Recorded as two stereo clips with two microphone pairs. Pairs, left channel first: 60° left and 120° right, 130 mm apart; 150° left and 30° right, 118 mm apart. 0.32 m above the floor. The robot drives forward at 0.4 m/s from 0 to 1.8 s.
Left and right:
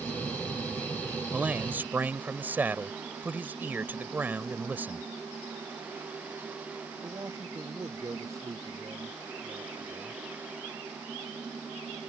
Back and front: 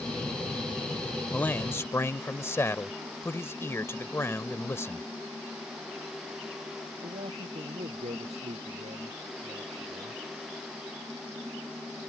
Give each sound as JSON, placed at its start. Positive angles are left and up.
{"t": 1.3, "sound": "a man speaking", "azimuth_deg": -170}
{"t": 7.0, "sound": "a man speaking", "azimuth_deg": -50}